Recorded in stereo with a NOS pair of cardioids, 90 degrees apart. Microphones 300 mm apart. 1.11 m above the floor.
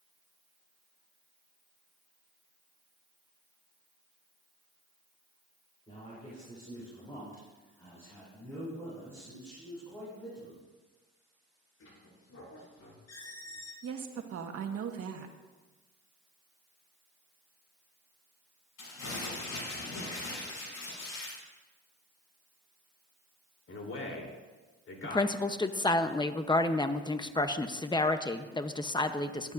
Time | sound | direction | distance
5.9 | a man speaking | 25° left | 3.5 m
11.8 | a squeak | 65° left | 6.5 m
13.8 | a woman speaking | 60° right | 1.6 m
18.8 | crumpling | 70° left | 6 m
23.7 | a man speaking | 50° left | 3.5 m
25.0 | a woman speaking | 15° left | 0.9 m